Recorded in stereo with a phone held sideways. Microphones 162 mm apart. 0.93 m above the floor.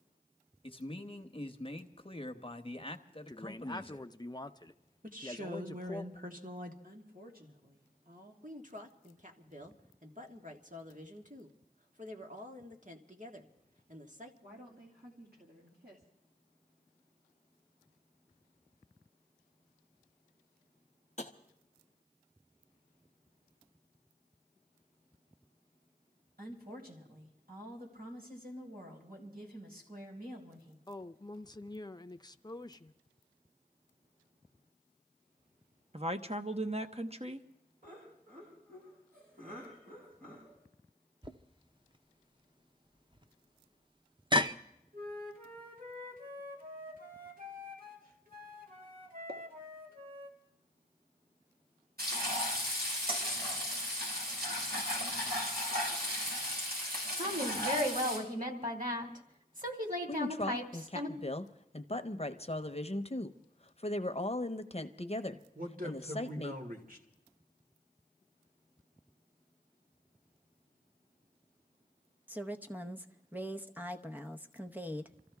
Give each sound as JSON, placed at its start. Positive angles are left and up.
{"t": 0.6, "sound": "a man speaking", "side_deg": 35, "distance_m": 1.0}
{"t": 3.3, "sound": "a man speaking", "side_deg": 25, "distance_m": 0.7}
{"t": 5.0, "sound": "a woman speaking", "side_deg": -55, "distance_m": 1.5}
{"t": 6.8, "sound": "a woman speaking", "side_deg": -65, "distance_m": 1.8}
{"t": 8.4, "sound": "a woman speaking", "side_deg": -50, "distance_m": 1.7}
{"t": 14.4, "sound": "a woman speaking", "side_deg": -70, "distance_m": 2.5}
{"t": 21.2, "sound": "tapping", "side_deg": 45, "distance_m": 1.0}
{"t": 26.4, "sound": "a woman speaking", "side_deg": -65, "distance_m": 4.5}
{"t": 30.9, "sound": "a woman speaking", "side_deg": 25, "distance_m": 0.5}
{"t": 35.9, "sound": "a woman speaking", "side_deg": -40, "distance_m": 0.8}
{"t": 37.8, "sound": "laughter", "side_deg": -60, "distance_m": 9.0}
{"t": 41.2, "sound": "knocking", "side_deg": -30, "distance_m": 0.7}
{"t": 44.9, "sound": "a flute", "side_deg": -55, "distance_m": 2.5}
{"t": 49.3, "sound": "a pop", "side_deg": -75, "distance_m": 1.3}
{"t": 52.0, "sound": "frying", "side_deg": -75, "distance_m": 5.5}
{"t": 57.2, "sound": "a woman speaking", "side_deg": -55, "distance_m": 2.5}
{"t": 60.1, "sound": "a woman speaking", "side_deg": 40, "distance_m": 0.8}
{"t": 65.5, "sound": "a man speaking", "side_deg": -60, "distance_m": 2.5}
{"t": 72.3, "sound": "a woman speaking", "side_deg": -10, "distance_m": 0.8}